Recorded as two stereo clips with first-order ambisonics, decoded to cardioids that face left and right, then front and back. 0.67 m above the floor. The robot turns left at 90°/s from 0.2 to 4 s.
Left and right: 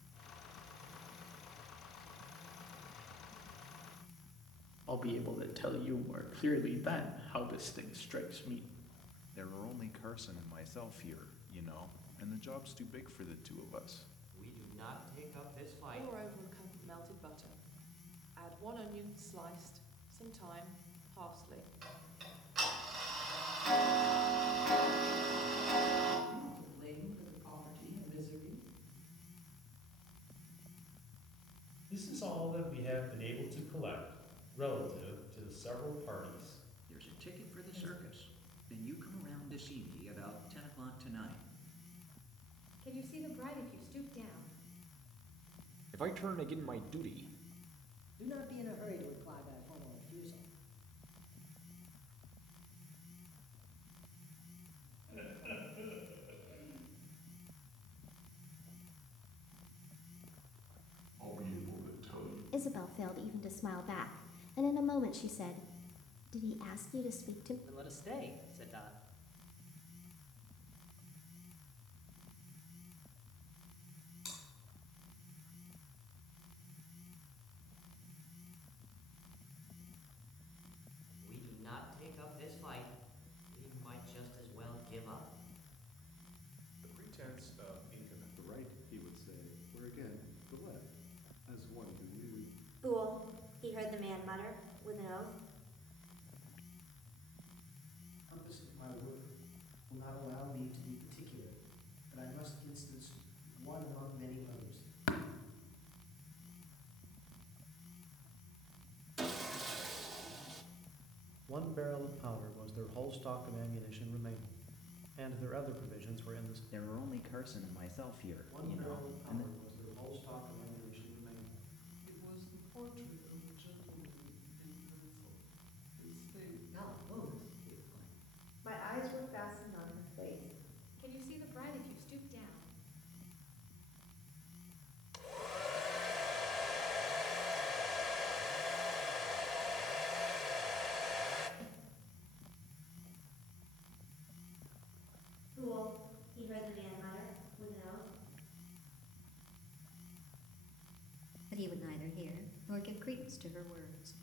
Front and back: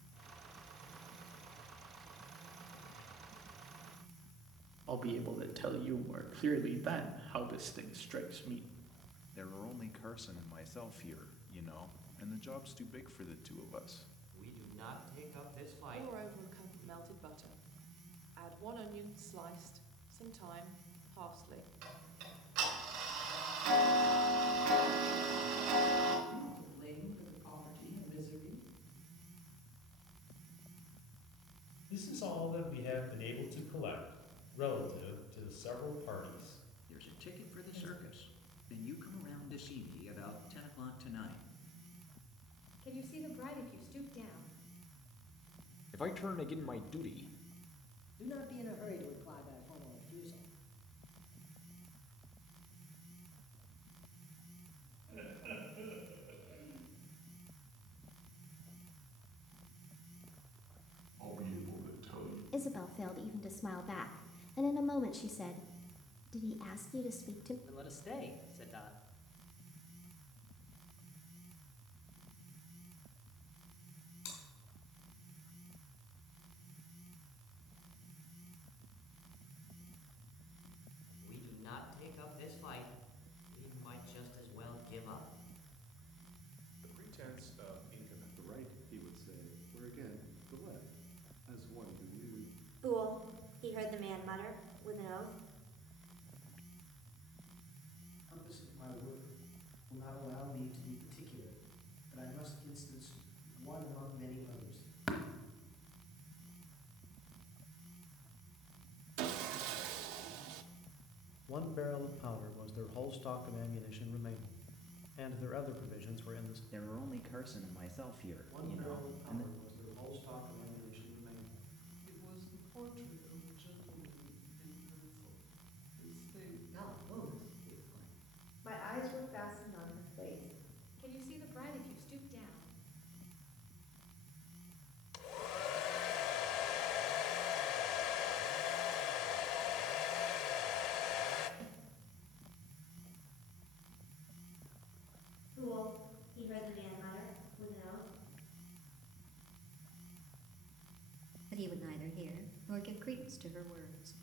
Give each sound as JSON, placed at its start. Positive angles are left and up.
{"t": 4.9, "sound": "a man speaking", "azimuth_deg": 150, "distance_m": 1.0}
{"t": 9.3, "sound": "a man speaking", "azimuth_deg": 60, "distance_m": 0.5}
{"t": 14.2, "sound": "a man speaking", "azimuth_deg": -150, "distance_m": 1.9}
{"t": 15.9, "sound": "a woman speaking", "azimuth_deg": -160, "distance_m": 1.0}
{"t": 21.8, "sound": "ticking", "azimuth_deg": -160, "distance_m": 4.0}
{"t": 26.3, "sound": "a woman speaking", "azimuth_deg": 20, "distance_m": 6.0}
{"t": 31.9, "sound": "a man speaking", "azimuth_deg": 10, "distance_m": 3.0}
{"t": 36.9, "sound": "a man speaking", "azimuth_deg": -5, "distance_m": 1.5}
{"t": 42.8, "sound": "a woman speaking", "azimuth_deg": 10, "distance_m": 1.0}
{"t": 45.9, "sound": "a man speaking", "azimuth_deg": -55, "distance_m": 0.5}
{"t": 48.2, "sound": "a man speaking", "azimuth_deg": 55, "distance_m": 1.6}
{"t": 55.1, "sound": "laughter", "azimuth_deg": 145, "distance_m": 4.0}
{"t": 61.2, "sound": "a man speaking", "azimuth_deg": -165, "distance_m": 3.5}
{"t": 62.5, "sound": "a woman speaking", "azimuth_deg": 75, "distance_m": 0.6}
{"t": 67.7, "sound": "a man speaking", "azimuth_deg": 40, "distance_m": 0.9}
{"t": 74.2, "sound": "chewing", "azimuth_deg": 25, "distance_m": 4.0}
{"t": 81.1, "sound": "a man speaking", "azimuth_deg": 15, "distance_m": 2.5}
{"t": 86.8, "sound": "a man speaking", "azimuth_deg": -170, "distance_m": 2.0}
{"t": 88.4, "sound": "a man speaking", "azimuth_deg": 130, "distance_m": 1.1}
{"t": 92.8, "sound": "a woman speaking", "azimuth_deg": -175, "distance_m": 1.6}
{"t": 98.3, "sound": "a man speaking", "azimuth_deg": 75, "distance_m": 3.5}
{"t": 105.1, "sound": "tapping", "azimuth_deg": 95, "distance_m": 1.0}
{"t": 109.2, "sound": "sawing", "azimuth_deg": -175, "distance_m": 0.6}
{"t": 111.5, "sound": "a man speaking", "azimuth_deg": -30, "distance_m": 0.7}
{"t": 116.7, "sound": "a man speaking", "azimuth_deg": 105, "distance_m": 0.6}
{"t": 118.5, "sound": "a man speaking", "azimuth_deg": 180, "distance_m": 4.0}
{"t": 122.1, "sound": "a woman speaking", "azimuth_deg": 120, "distance_m": 2.5}
{"t": 126.7, "sound": "a man speaking", "azimuth_deg": 145, "distance_m": 1.9}
{"t": 128.6, "sound": "a woman speaking", "azimuth_deg": 65, "distance_m": 2.0}
{"t": 131.0, "sound": "a woman speaking", "azimuth_deg": 85, "distance_m": 2.0}
{"t": 135.1, "sound": "a hair dryer", "azimuth_deg": 25, "distance_m": 0.7}
{"t": 141.6, "sound": "a snare drum", "azimuth_deg": -155, "distance_m": 1.3}
{"t": 145.6, "sound": "a woman speaking", "azimuth_deg": 15, "distance_m": 4.0}
{"t": 151.5, "sound": "a woman speaking", "azimuth_deg": 140, "distance_m": 1.1}